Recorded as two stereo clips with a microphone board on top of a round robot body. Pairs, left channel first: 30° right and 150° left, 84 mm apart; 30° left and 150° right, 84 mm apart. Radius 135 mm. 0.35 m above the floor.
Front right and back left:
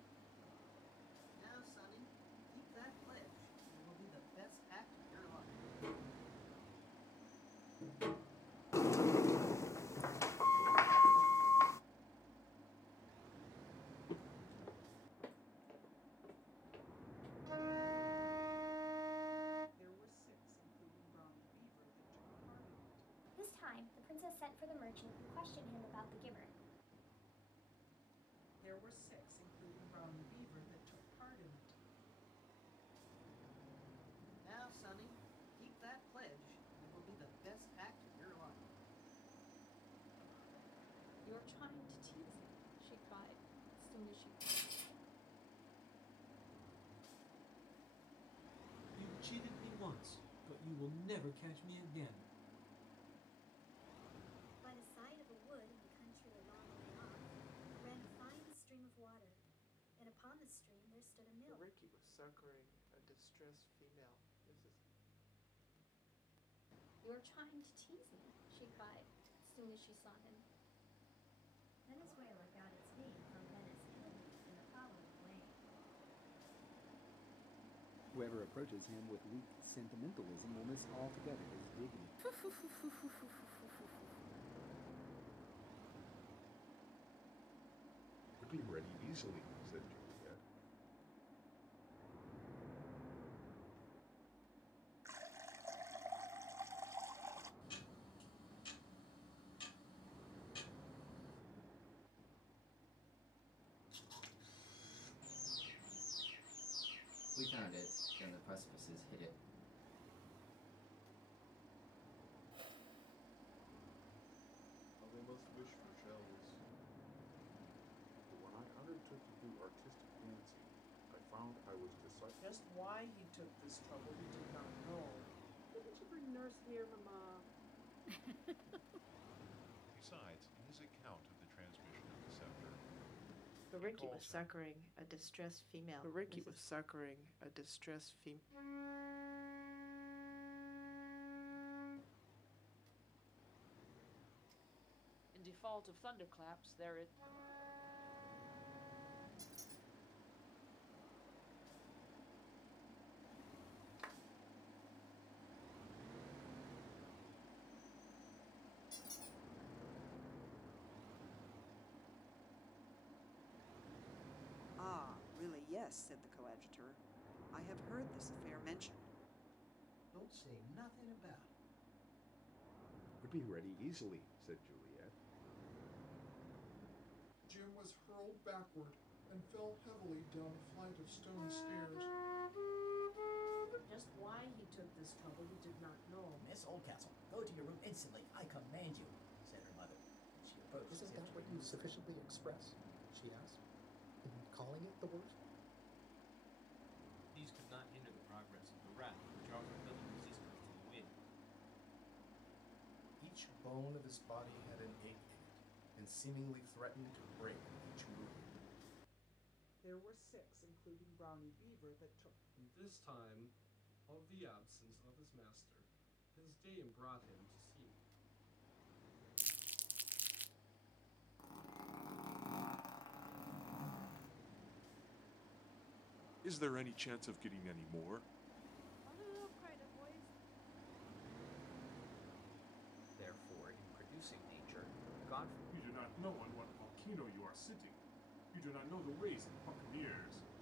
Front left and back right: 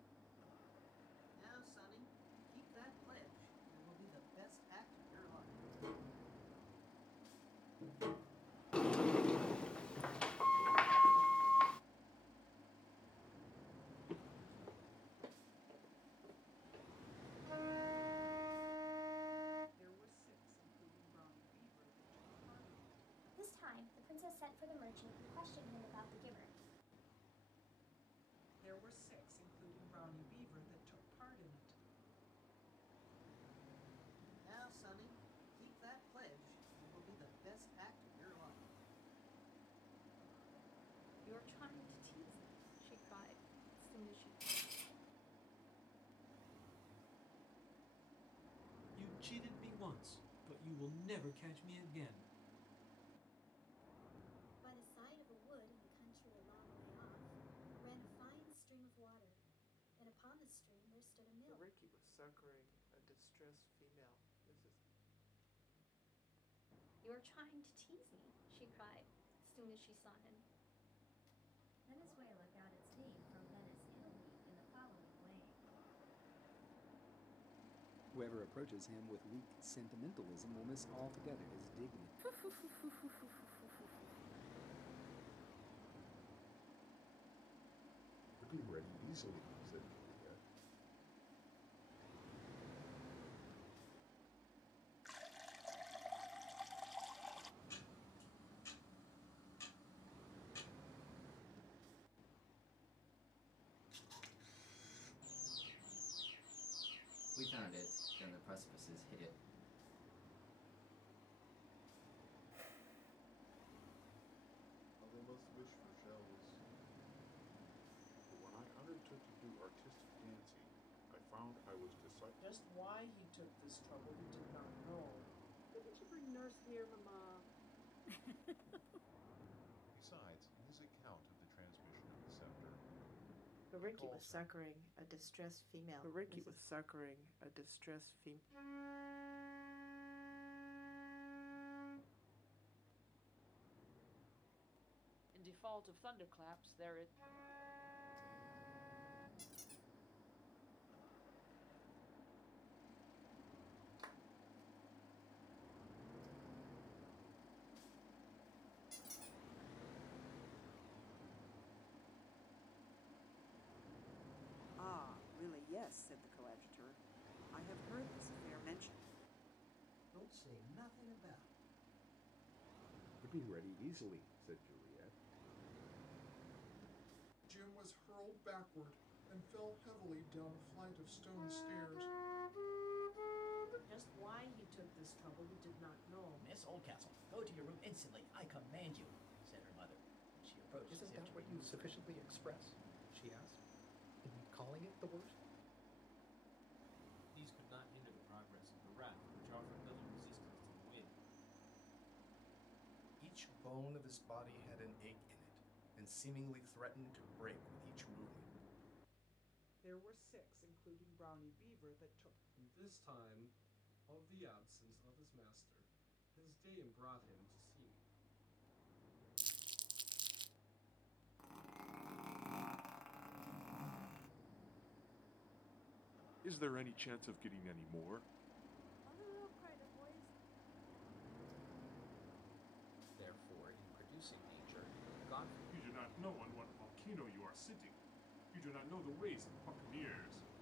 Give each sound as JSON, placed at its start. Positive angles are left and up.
{"t": 1.4, "sound": "a man speaking", "azimuth_deg": -65, "distance_m": 4.5}
{"t": 5.8, "sound": "tapping", "azimuth_deg": -100, "distance_m": 4.0}
{"t": 8.7, "sound": "a sliding door", "azimuth_deg": -40, "distance_m": 0.7}
{"t": 14.1, "sound": "footsteps", "azimuth_deg": -65, "distance_m": 0.5}
{"t": 17.5, "sound": "a flute", "azimuth_deg": 180, "distance_m": 0.8}
{"t": 19.8, "sound": "a woman speaking", "azimuth_deg": -70, "distance_m": 4.5}
{"t": 23.4, "sound": "a woman speaking", "azimuth_deg": -100, "distance_m": 3.0}
{"t": 28.6, "sound": "a woman speaking", "azimuth_deg": -55, "distance_m": 5.5}
{"t": 34.4, "sound": "a man speaking", "azimuth_deg": -105, "distance_m": 3.0}
{"t": 41.2, "sound": "a woman speaking", "azimuth_deg": -35, "distance_m": 1.9}
{"t": 44.4, "sound": "a rattle", "azimuth_deg": -55, "distance_m": 5.5}
{"t": 49.0, "sound": "a man speaking", "azimuth_deg": -65, "distance_m": 3.5}
{"t": 54.6, "sound": "a woman speaking", "azimuth_deg": 30, "distance_m": 2.0}
{"t": 61.5, "sound": "a woman speaking", "azimuth_deg": -10, "distance_m": 2.0}
{"t": 67.0, "sound": "a woman speaking", "azimuth_deg": -45, "distance_m": 2.5}
{"t": 71.9, "sound": "a woman speaking", "azimuth_deg": -90, "distance_m": 4.0}
{"t": 78.1, "sound": "a man speaking", "azimuth_deg": -50, "distance_m": 0.8}
{"t": 82.2, "sound": "laughter", "azimuth_deg": -130, "distance_m": 0.8}
{"t": 88.4, "sound": "a man speaking", "azimuth_deg": 45, "distance_m": 1.3}
{"t": 95.0, "sound": "a running tap", "azimuth_deg": 120, "distance_m": 0.9}
{"t": 97.6, "sound": "ticking", "azimuth_deg": -25, "distance_m": 3.5}
{"t": 103.9, "sound": "a camera shutter", "azimuth_deg": -55, "distance_m": 4.5}
{"t": 105.2, "sound": "an alarm", "azimuth_deg": 0, "distance_m": 3.0}
{"t": 107.4, "sound": "a man speaking", "azimuth_deg": -60, "distance_m": 4.5}
{"t": 112.5, "sound": "a whoosh", "azimuth_deg": 150, "distance_m": 1.5}
{"t": 115.0, "sound": "a man speaking", "azimuth_deg": 0, "distance_m": 1.9}
{"t": 118.3, "sound": "a man speaking", "azimuth_deg": 140, "distance_m": 1.5}
{"t": 122.4, "sound": "a woman speaking", "azimuth_deg": 20, "distance_m": 2.5}
{"t": 125.7, "sound": "a woman speaking", "azimuth_deg": 90, "distance_m": 1.2}
{"t": 128.1, "sound": "a giggle", "azimuth_deg": 85, "distance_m": 0.5}
{"t": 129.9, "sound": "a man speaking", "azimuth_deg": 55, "distance_m": 1.5}
{"t": 133.7, "sound": "a woman speaking", "azimuth_deg": -135, "distance_m": 1.8}
{"t": 136.0, "sound": "a woman speaking", "azimuth_deg": -125, "distance_m": 1.1}
{"t": 138.5, "sound": "a flute", "azimuth_deg": -60, "distance_m": 4.5}
{"t": 145.3, "sound": "a woman speaking", "azimuth_deg": -95, "distance_m": 1.3}
{"t": 147.2, "sound": "a flute", "azimuth_deg": 145, "distance_m": 1.6}
{"t": 149.4, "sound": "a squeak", "azimuth_deg": 125, "distance_m": 0.8}
{"t": 154.0, "sound": "a clap", "azimuth_deg": -130, "distance_m": 1.9}
{"t": 158.9, "sound": "a squeak", "azimuth_deg": -65, "distance_m": 2.5}
{"t": 164.8, "sound": "a woman speaking", "azimuth_deg": 70, "distance_m": 1.1}
{"t": 170.1, "sound": "a man speaking", "azimuth_deg": -105, "distance_m": 4.0}
{"t": 173.2, "sound": "a man speaking", "azimuth_deg": -115, "distance_m": 1.1}
{"t": 177.5, "sound": "a woman speaking", "azimuth_deg": -55, "distance_m": 5.5}
{"t": 181.3, "sound": "a flute", "azimuth_deg": -5, "distance_m": 0.5}
{"t": 183.9, "sound": "a woman speaking", "azimuth_deg": -50, "distance_m": 4.5}
{"t": 186.4, "sound": "a man speaking", "azimuth_deg": -75, "distance_m": 3.0}
{"t": 190.9, "sound": "a man speaking", "azimuth_deg": 140, "distance_m": 1.4}
{"t": 197.3, "sound": "a man speaking", "azimuth_deg": -125, "distance_m": 3.0}
{"t": 203.2, "sound": "a man speaking", "azimuth_deg": -55, "distance_m": 2.5}
{"t": 209.8, "sound": "a woman speaking", "azimuth_deg": -50, "distance_m": 1.4}
{"t": 212.6, "sound": "a man speaking", "azimuth_deg": -100, "distance_m": 5.0}
{"t": 219.4, "sound": "crumpling", "azimuth_deg": -140, "distance_m": 0.5}
{"t": 221.4, "sound": "a zipper", "azimuth_deg": -65, "distance_m": 1.3}
{"t": 226.4, "sound": "a man speaking", "azimuth_deg": 55, "distance_m": 0.8}
{"t": 229.0, "sound": "a woman speaking", "azimuth_deg": 45, "distance_m": 1.0}
{"t": 233.2, "sound": "a man speaking", "azimuth_deg": 20, "distance_m": 1.9}
{"t": 235.7, "sound": "a man speaking", "azimuth_deg": -55, "distance_m": 3.5}